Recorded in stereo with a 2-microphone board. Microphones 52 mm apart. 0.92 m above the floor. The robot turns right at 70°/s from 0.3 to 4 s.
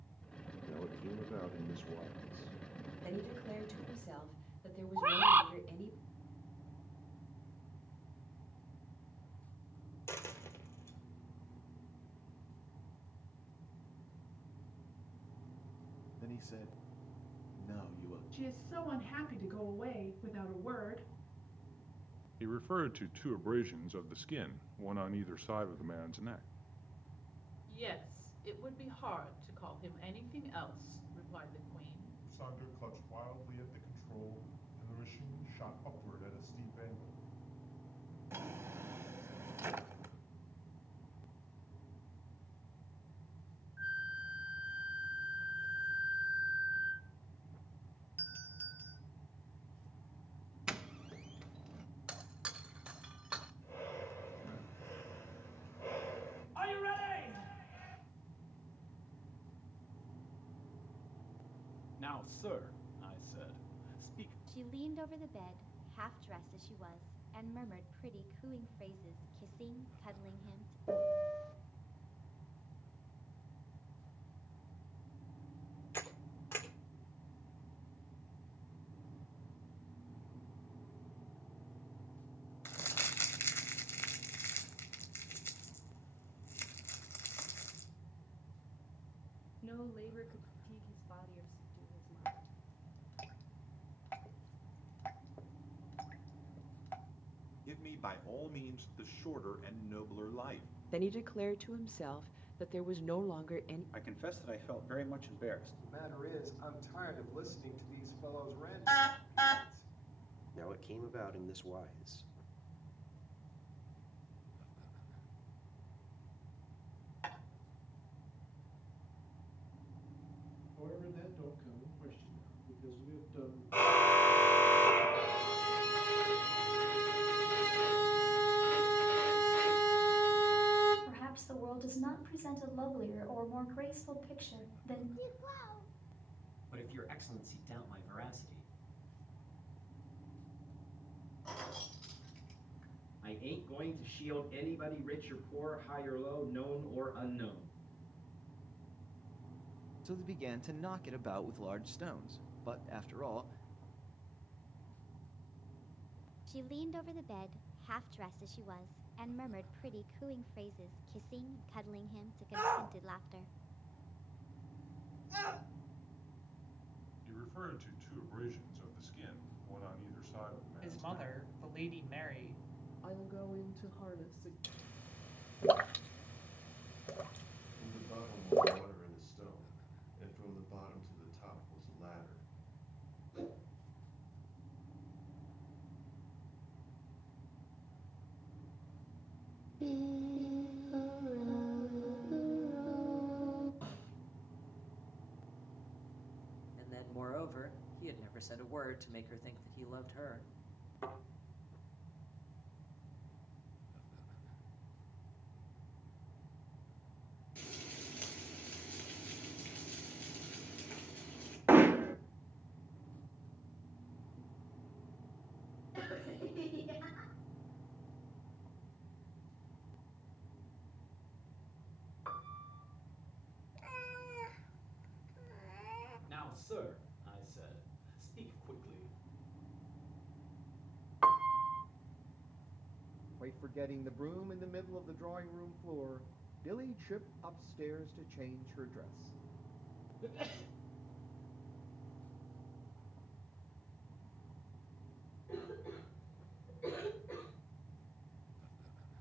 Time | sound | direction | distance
0.7 | a man speaking | 120° left | 1.4 m
3.0 | a woman speaking | 45° right | 5 m
5.0 | a bird | 45° right (ahead or behind) | 0.6 m
10.1 | a dropped coin | 60° left (ahead or behind) | 1.9 m
16.2 | a man speaking | 60° left (ahead or behind) | 2 m
18.3 | a woman speaking | 25° left (ahead or behind) | 10 m
22.4 | a man speaking | 30° right (ahead or behind) | 0.6 m
27.7 | a woman speaking | 30° left (ahead or behind) | 3.5 m
32.2 | a man speaking | 80° left | 5 m
38.3 | a drawer | 60° right (ahead or behind) | 1.5 m
43.8 | a flute | 25° right (ahead or behind) | 1.0 m
48.2 | a doorbell | 45° left (ahead or behind) | 2 m
50.7 | a doorbell | 15° right (ahead or behind) | 1.1 m
52.1 | breaking glass | 20° right (ahead or behind) | 3 m
53.6 | breathing | 60° left (ahead or behind) | 3 m
56.5 | a shout | 35° left (ahead or behind) | 6 m
62.0 | a man speaking | 35° left (ahead or behind) | 1.7 m
64.5 | a woman speaking | 15° right (ahead or behind) | 1.6 m
70.9 | a piano | centre (ahead or behind) | 0.9 m
75.9 | a camera shutter | 50° left (ahead or behind) | 3.5 m
82.7 | crumpling | 55° left (ahead or behind) | 1.6 m
89.6 | a woman speaking | 35° left (ahead or behind) | 1.5 m
92.2 | dripping | 45° left (ahead or behind) | 1.3 m
97.7 | a man speaking | 60° left (ahead or behind) | 1.6 m
100.9 | a woman speaking | 25° left (ahead or behind) | 0.8 m
103.9 | a man speaking | 30° left (ahead or behind) | 2 m
105.8 | a man speaking | 60° left (ahead or behind) | 5 m
108.9 | a car horn | 80° left | 2.5 m
110.5 | a man speaking | 10° left (ahead or behind) | 2 m
117.2 | tapping | 45° left (ahead or behind) | 3 m
120.8 | a man speaking | 25° left (ahead or behind) | 6 m
123.7 | a car horn | 45° left (ahead or behind) | 2.5 m
125.1 | a violin | 25° left (ahead or behind) | 5 m
131.1 | a woman speaking | 35° left (ahead or behind) | 7 m
135.2 | a child speaking | 70° left (ahead or behind) | 0.9 m
136.7 | a man speaking | 45° left (ahead or behind) | 7.5 m
141.4 | keys jangling | 15° left (ahead or behind) | 6 m
143.2 | a man speaking | 30° left (ahead or behind) | 10 m
150.1 | a man speaking | 20° right (ahead or behind) | 0.7 m
156.5 | a woman speaking | 5° right (ahead or behind) | 0.5 m
162.5 | a shout | 45° right (ahead or behind) | 1.6 m
167.2 | a man speaking | centre (ahead or behind) | 6 m
170.8 | a woman speaking | 10° right (ahead or behind) | 4 m
173.0 | a woman speaking | 35° left (ahead or behind) | 1.2 m
174.6 | a pop | 35° left (ahead or behind) | 1.1 m
177.8 | a man speaking | 5° right (ahead or behind) | 6.5 m
183.3 | a whoosh | centre (ahead or behind) | 9 m
189.8 | singing | 10° right (ahead or behind) | 2.5 m
193.8 | a snare drum | 40° left (ahead or behind) | 8.5 m
196.8 | a man speaking | 75° left (ahead or behind) | 2 m
201.0 | a thud | 55° left (ahead or behind) | 4.5 m
207.6 | frying | 25° left (ahead or behind) | 7.5 m
211.7 | hammering | 45° right (ahead or behind) | 1.3 m
215.9 | laughter | 20° left (ahead or behind) | 7.5 m
222.2 | a piano | 30° left (ahead or behind) | 3.5 m
223.8 | a cat meowing | 20° left (ahead or behind) | 1.7 m
226.3 | a man speaking | 5° left (ahead or behind) | 4.5 m
231.2 | a piano | 20° right (ahead or behind) | 0.5 m
233.4 | a man speaking | 40° right (ahead or behind) | 0.9 m
240.2 | a sneeze | 15° right (ahead or behind) | 1.4 m
245.5 | a cough | 30° left (ahead or behind) | 4.5 m